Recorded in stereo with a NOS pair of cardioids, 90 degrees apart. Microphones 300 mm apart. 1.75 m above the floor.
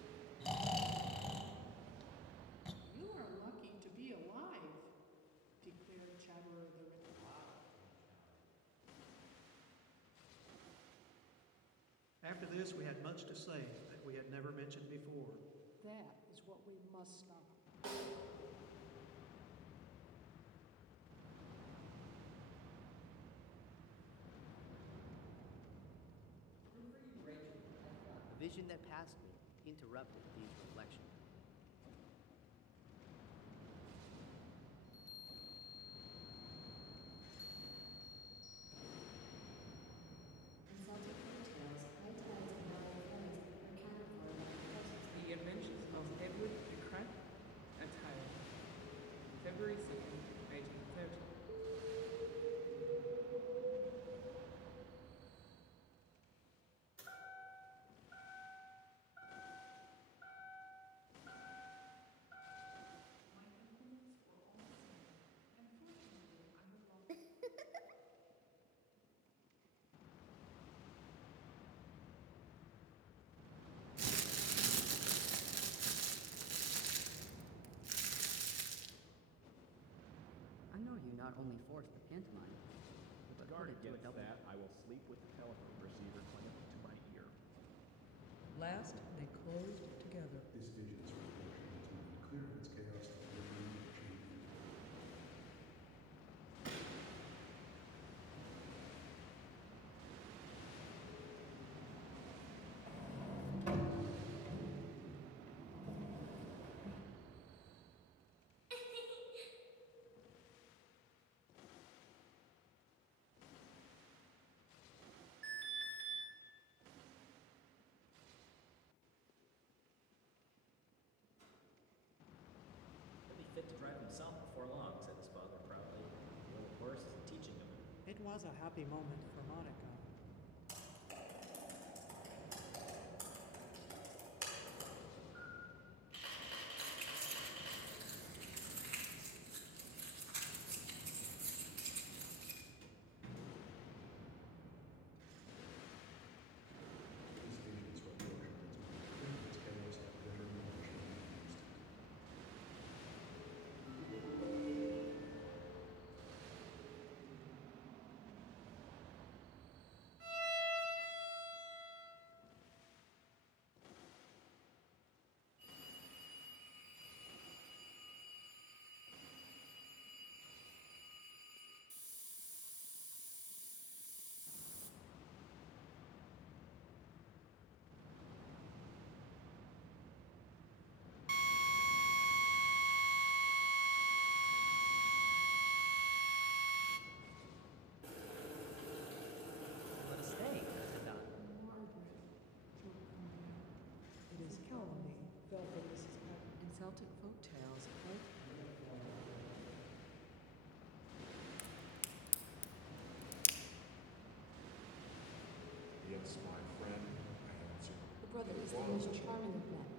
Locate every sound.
0.4 s snoring: straight ahead, 1.4 m
2.8 s a woman speaking: 25° right, 1.4 m
7.1 s a man speaking: 25° right, 5 m
12.2 s a man speaking: 55° right, 1.2 m
15.8 s a woman speaking: 15° right, 1.0 m
17.8 s a snare drum: 70° right, 3.5 m
26.7 s a man speaking: 30° right, 4 m
28.3 s a man speaking: 60° left, 0.5 m
34.8 s a chime: 10° left, 0.8 m
40.7 s a woman speaking: 70° right, 4 m
45.1 s a woman speaking: 40° right, 1.0 m
51.5 s an alarm: 60° right, 1.3 m
57.0 s a chime: 45° right, 5 m
63.3 s a woman speaking: 55° right, 3 m
67.1 s a giggle: 25° right, 0.5 m
74.0 s crumpling: 55° right, 1.0 m
80.7 s a man speaking: 50° right, 0.8 m
83.3 s a man speaking: 50° right, 0.6 m
88.4 s a woman speaking: 30° left, 0.9 m
90.5 s a man speaking: 60° right, 3.5 m
96.7 s a gunshot: 40° right, 1.5 m
102.9 s a sliding door: 25° right, 2.5 m
108.7 s a giggle: 60° right, 2 m
115.4 s an alarm: 45° right, 5 m
121.4 s a whoosh: 60° right, 3.5 m
123.3 s a man speaking: 45° right, 1.9 m
128.1 s a man speaking: 30° left, 0.6 m
130.7 s typing on a keyboard: 25° right, 5 m
135.3 s a camera shutter: 60° right, 5 m
136.8 s keys jangling: 65° right, 2 m
142.8 s a rattle: 40° right, 1.5 m
147.4 s a man speaking: 35° right, 3 m
153.8 s a ringtone: 25° right, 4 m
160.2 s a violin: 55° right, 4.5 m
165.6 s a phone ringing: 60° right, 4.5 m
171.9 s a hiss: 15° right, 1.5 m
181.3 s a drill: 40° right, 1.0 m
188.0 s boiling: 65° right, 4.5 m
190.0 s a man speaking: 65° right, 1.0 m
191.4 s a woman speaking: 70° right, 1.2 m
194.3 s a woman speaking: 25° left, 0.8 m
196.6 s a woman speaking: 70° right, 0.9 m
198.4 s a man speaking: 70° right, 5 m
201.6 s a crack: 5° left, 0.8 m
206.0 s a man speaking: 30° right, 2 m
208.2 s a woman speaking: 15° right, 1.4 m